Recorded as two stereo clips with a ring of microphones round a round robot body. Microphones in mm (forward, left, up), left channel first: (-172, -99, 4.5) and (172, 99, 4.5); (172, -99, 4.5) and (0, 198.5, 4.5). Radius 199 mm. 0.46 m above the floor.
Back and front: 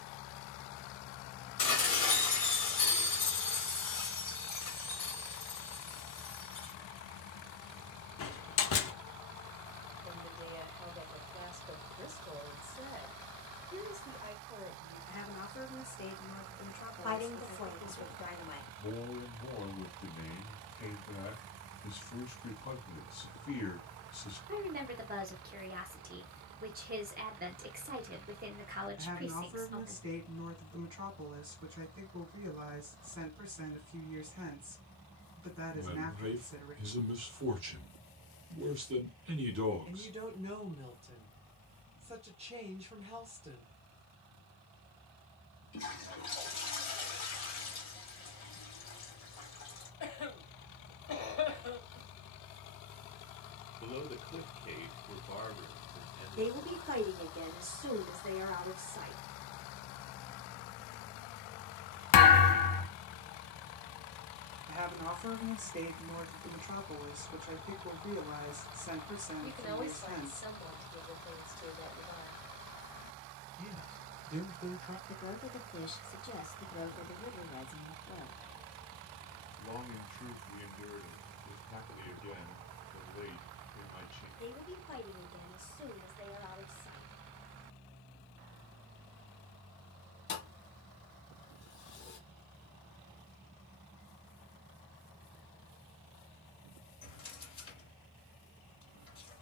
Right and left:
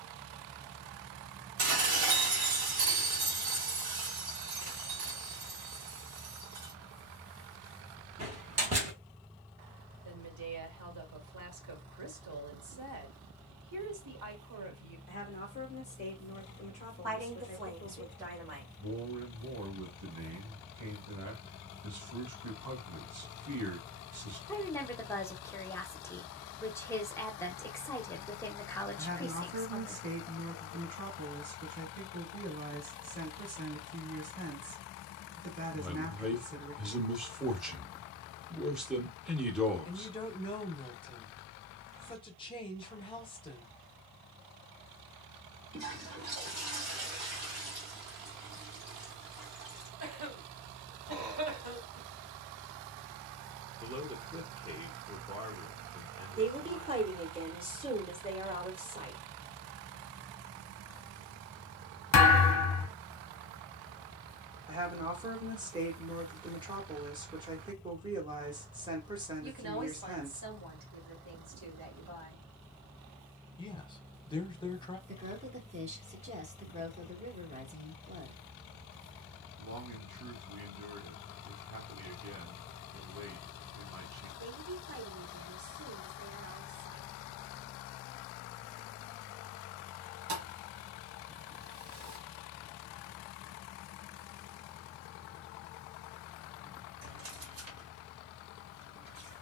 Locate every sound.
1.6 s dishes clattering: 135° left, 1.7 m
8.2 s a door slam: straight behind, 1.0 m
10.1 s a woman speaking: 110° left, 1.2 m
15.1 s a woman speaking: 115° right, 1.0 m
17.0 s a woman speaking: 175° right, 1.8 m
18.8 s a man speaking: 150° left, 1.4 m
24.5 s a woman speaking: 10° left, 0.7 m
29.0 s a woman speaking: 60° left, 1.5 m
35.7 s a man speaking: 35° left, 0.8 m
39.9 s a woman speaking: 15° right, 0.8 m
45.7 s a toilet flushing: 170° left, 1.9 m
50.0 s a cough: 170° left, 1.9 m
53.8 s a man speaking: 165° left, 0.8 m
56.4 s a woman speaking: 65° left, 1.3 m
62.1 s a thud: 110° right, 0.7 m
64.7 s a woman speaking: 65° left, 1.2 m
69.4 s a woman speaking: 130° left, 1.9 m
73.6 s a man speaking: 5° right, 0.7 m
75.1 s a woman speaking: 150° left, 0.9 m
79.6 s a man speaking: 150° left, 1.1 m
84.4 s a woman speaking: 140° left, 1.4 m
90.3 s a thud: 150° left, 1.4 m
97.0 s a drawer: 135° left, 1.6 m